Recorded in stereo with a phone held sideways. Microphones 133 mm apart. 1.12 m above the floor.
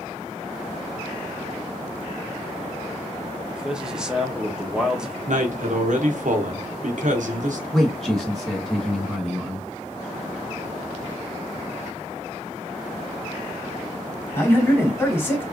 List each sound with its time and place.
3.5 s a man speaking: 5° right (ahead or behind), 0.5 m
5.3 s a man speaking: 65° right (ahead or behind), 0.7 m
7.7 s a man speaking: centre (ahead or behind), 1.5 m
14.3 s a man speaking: 15° left (ahead or behind), 1.2 m